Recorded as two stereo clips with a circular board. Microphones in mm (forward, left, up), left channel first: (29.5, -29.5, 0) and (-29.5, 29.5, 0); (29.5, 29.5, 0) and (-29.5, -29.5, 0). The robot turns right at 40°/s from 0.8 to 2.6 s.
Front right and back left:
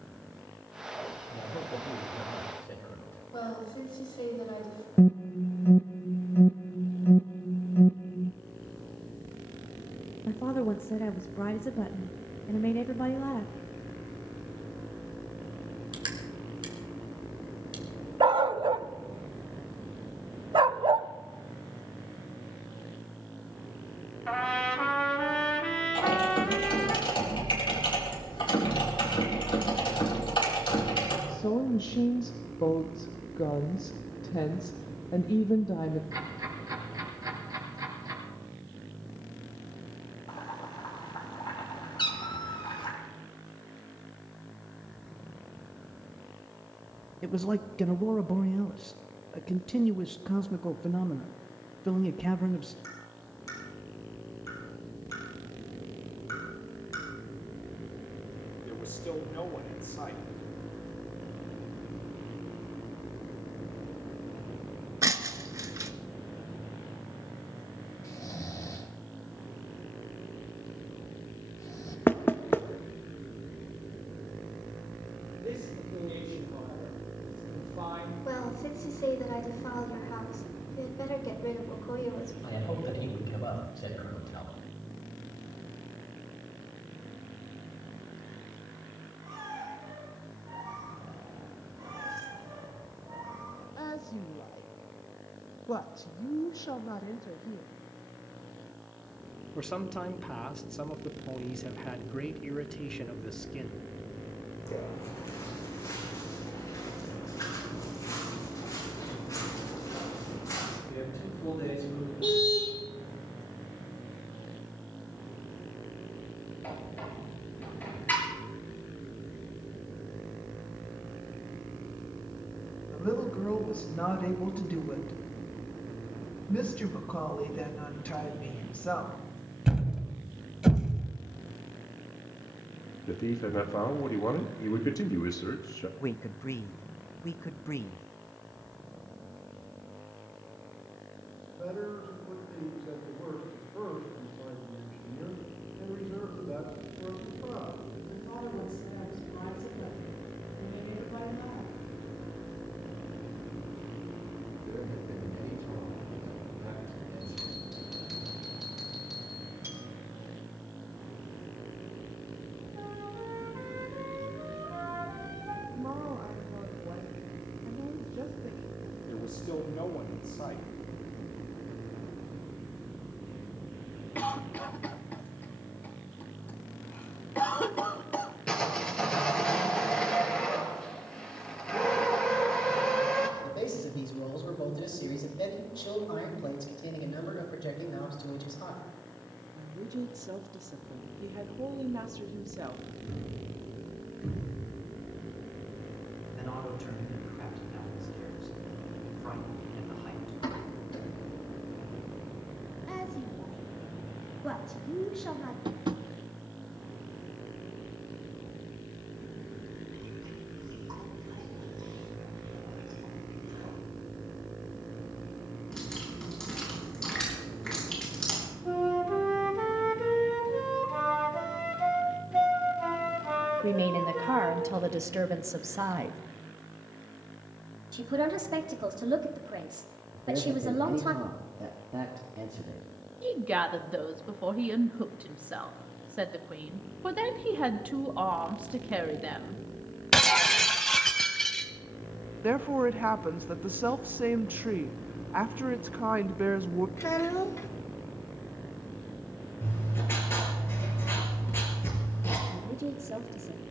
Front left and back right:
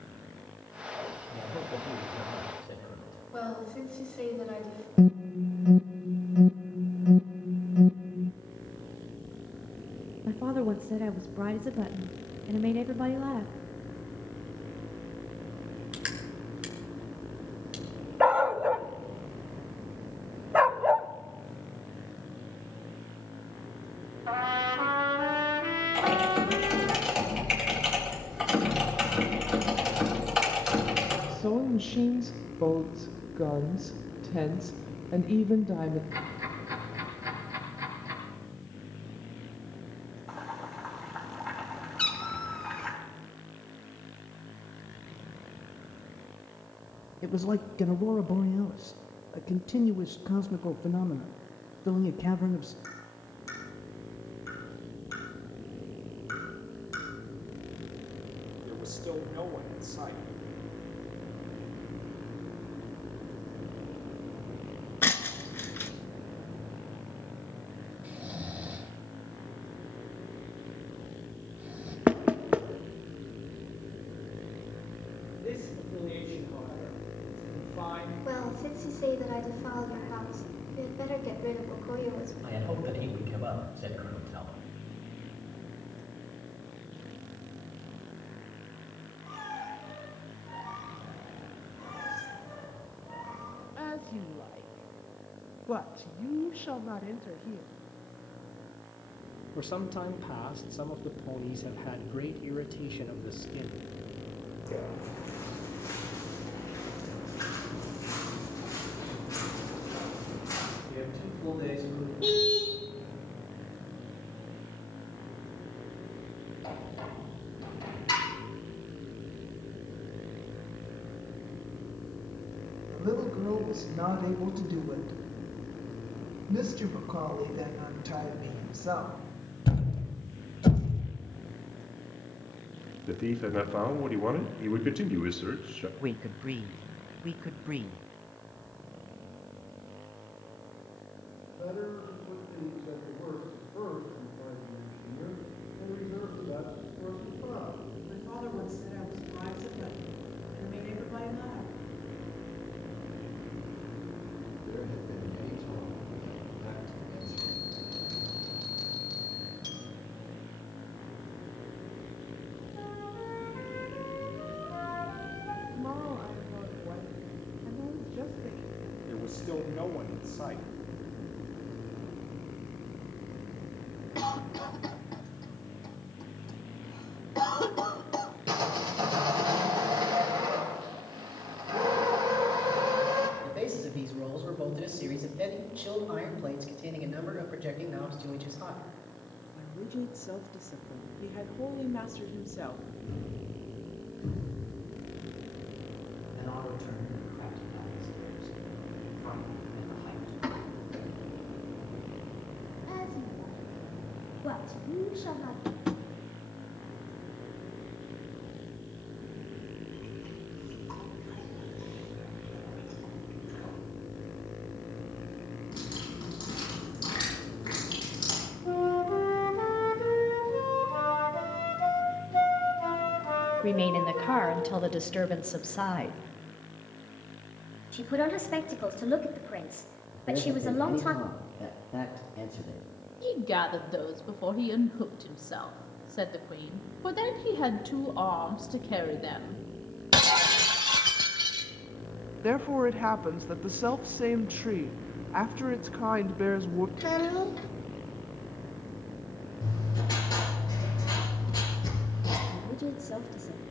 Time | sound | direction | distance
1.3 | a man speaking | 40° right | 2.5 m
3.3 | a woman speaking | 35° right | 5 m
5.0 | an alarm | 65° right | 0.5 m
10.3 | a woman speaking | 85° right | 0.5 m
15.9 | crushing | 150° left | 2.5 m
18.2 | a dog barking | 150° left | 0.6 m
24.3 | a trumpet | 125° right | 2 m
25.9 | typing on a keyboard | 55° right | 4.5 m
31.3 | a woman speaking | 40° right | 0.8 m
36.1 | ticking | 175° left | 4 m
40.3 | boiling | 45° right | 4.5 m
42.0 | a cat meowing | 30° right | 1.5 m
47.2 | a man speaking | 35° left | 0.6 m
52.8 | tapping | straight ahead | 5.5 m
58.7 | a man speaking | 110° right | 2.5 m
65.0 | breaking glass | 95° left | 1.1 m
68.0 | snoring | 75° right | 1.2 m
72.1 | knocking | 85° right | 0.6 m
75.4 | a man speaking | 105° left | 2 m
78.2 | a woman speaking | straight ahead | 2.5 m
82.4 | a man speaking | 75° right | 5 m
89.2 | a squeak | 90° left | 7 m
93.8 | a woman speaking | 20° right | 0.7 m
99.5 | a man speaking | 35° left | 1.1 m
104.7 | footsteps | straight ahead | 3.5 m
110.9 | a man speaking | 10° left | 10 m
112.2 | a car horn | 30° right | 8 m
116.6 | a squeak | 25° left | 7.5 m
122.9 | a woman speaking | 120° right | 3 m
129.7 | a thud | 55° left | 1.2 m
133.1 | a man speaking | 60° right | 1.3 m
136.0 | a man speaking | 80° right | 0.5 m
141.5 | a man speaking | 45° left | 3.5 m
148.1 | a woman speaking | 35° right | 10 m
154.5 | a man speaking | 75° left | 8.5 m
157.2 | a bell | 50° left | 8 m
159.6 | a bell | 165° right | 5 m
162.8 | a flute | 95° left | 4 m
165.8 | a woman speaking | 160° left | 1.2 m
169.1 | a man speaking | 20° right | 1.2 m
174.2 | a cough | 20° left | 1.0 m
178.5 | sawing | 125° right | 3.5 m
183.4 | a man speaking | 65° right | 4.5 m
189.6 | a woman speaking | 100° left | 1.3 m
193.1 | a thud | 55° left | 6 m
196.3 | a man speaking | 45° left | 7 m
200.4 | a pop | 55° right | 4.5 m
202.9 | a woman speaking | 40° left | 1.8 m
205.7 | tapping | 145° left | 0.7 m
209.9 | chewing | 105° left | 7 m
215.7 | dripping | 35° left | 8 m
218.7 | a flute | 55° left | 2.5 m
223.6 | a woman speaking | 115° left | 1.1 m
227.9 | a man speaking | 115° left | 1.6 m
230.1 | a man speaking | 100° left | 1.6 m
233.2 | a woman speaking | 65° left | 0.9 m
240.1 | breaking glass | 130° right | 1.0 m
242.4 | a woman speaking | straight behind | 0.5 m
247.0 | a child speaking | 10° left | 1.2 m
249.6 | writing | 15° left | 5 m
252.5 | a woman speaking | 85° left | 1.6 m